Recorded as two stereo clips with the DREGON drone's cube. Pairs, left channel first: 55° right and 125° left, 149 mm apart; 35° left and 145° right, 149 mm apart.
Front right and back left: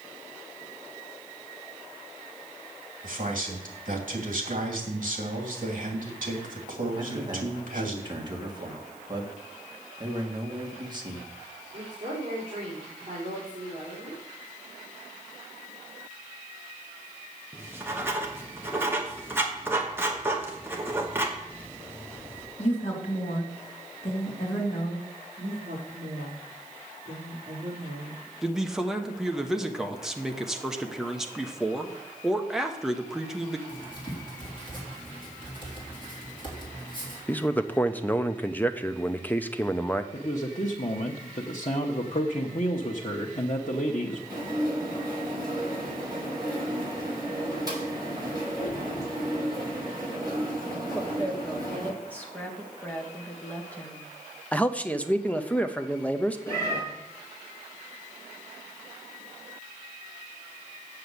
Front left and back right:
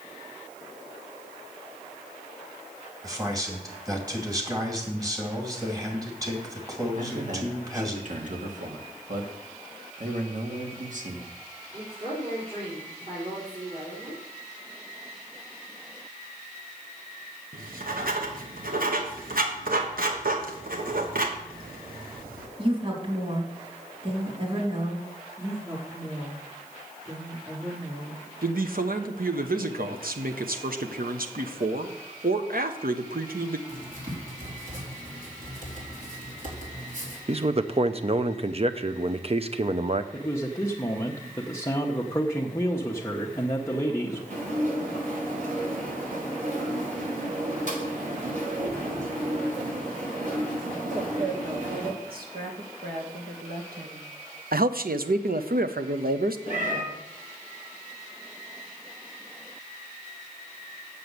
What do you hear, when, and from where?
3.0 s a man speaking: 150° left, 2.5 m
7.0 s a man speaking: 175° right, 2 m
11.7 s a woman speaking: 170° left, 3.5 m
17.5 s writing: 160° right, 1.4 m
22.6 s a woman speaking: 95° right, 3.5 m
25.4 s a woman speaking: 145° left, 4.5 m
28.4 s a man speaking: 150° right, 1.1 m
33.7 s writing: 115° right, 3.5 m
37.3 s a man speaking: 130° right, 0.6 m
40.1 s a man speaking: 35° right, 1.0 m
44.3 s dishes clattering: 175° right, 6.5 m
50.9 s a woman speaking: 135° right, 2.5 m
54.5 s a man speaking: 135° right, 0.7 m
56.5 s a cat meowing: 125° right, 4 m